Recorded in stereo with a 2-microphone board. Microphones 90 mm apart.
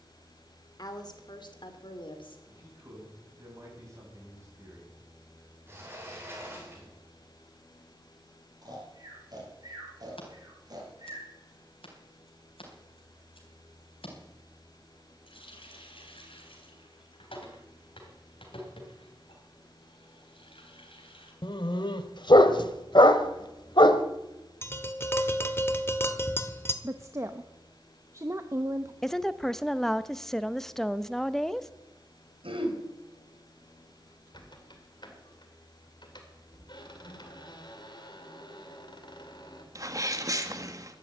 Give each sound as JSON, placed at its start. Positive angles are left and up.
{"t": 0.8, "sound": "a woman speaking", "side_deg": 45, "distance_m": 2.5}
{"t": 2.5, "sound": "a man speaking", "side_deg": -35, "distance_m": 7.0}
{"t": 5.7, "sound": "a sliding door", "side_deg": -25, "distance_m": 4.5}
{"t": 8.6, "sound": "snoring", "side_deg": -45, "distance_m": 4.5}
{"t": 10.2, "sound": "scissors", "side_deg": 85, "distance_m": 4.0}
{"t": 15.3, "sound": "a running tap", "side_deg": 75, "distance_m": 3.5}
{"t": 21.4, "sound": "a dog barking", "side_deg": 60, "distance_m": 1.0}
{"t": 24.6, "sound": "tapping", "side_deg": 25, "distance_m": 1.1}
{"t": 26.8, "sound": "a woman speaking", "side_deg": -30, "distance_m": 0.7}
{"t": 29.0, "sound": "a woman speaking", "side_deg": 5, "distance_m": 0.6}
{"t": 32.4, "sound": "throat clearing", "side_deg": -85, "distance_m": 3.0}
{"t": 34.3, "sound": "a squeak", "side_deg": 55, "distance_m": 2.5}
{"t": 39.8, "sound": "a sneeze", "side_deg": -40, "distance_m": 1.6}